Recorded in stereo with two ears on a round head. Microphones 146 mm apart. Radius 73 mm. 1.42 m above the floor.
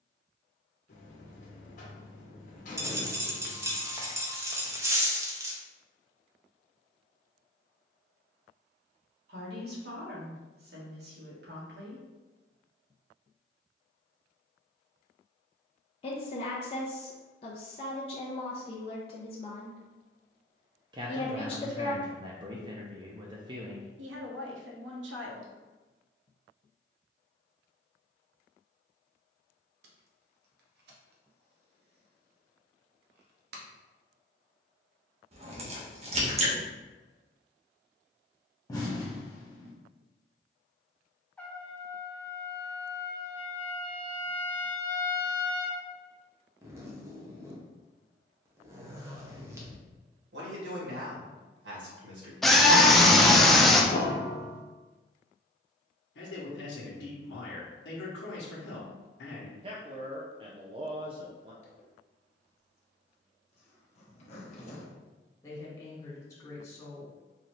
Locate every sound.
0.9 s a buzzer: 50° left (ahead or behind), 1.1 m
2.8 s a dropped coin: 15° right (ahead or behind), 0.7 m
9.3 s a woman speaking: 70° right (ahead or behind), 1.5 m
16.0 s a woman speaking: 35° left (ahead or behind), 0.6 m
20.9 s a man speaking: 25° right (ahead or behind), 0.5 m
24.0 s a woman speaking: 80° right, 0.9 m
29.8 s tape being pulled: 70° right (ahead or behind), 0.8 m
35.3 s a crack: 40° right (ahead or behind), 1.1 m
38.7 s an explosion: 20° left (ahead or behind), 1.3 m
41.4 s a trumpet: 5° left (ahead or behind), 0.7 m
46.6 s a zipper: 15° right (ahead or behind), 0.9 m
50.3 s a man speaking: 80° right, 2.0 m
52.4 s a scream: centre (ahead or behind), 0.6 m
53.9 s a piano: 65° left (ahead or behind), 0.8 m
56.1 s a man speaking: 75° left (ahead or behind), 1.2 m
59.6 s a man speaking: 30° right (ahead or behind), 0.5 m
61.6 s a zipper: 40° left (ahead or behind), 0.9 m
65.4 s a woman speaking: 15° left (ahead or behind), 1.5 m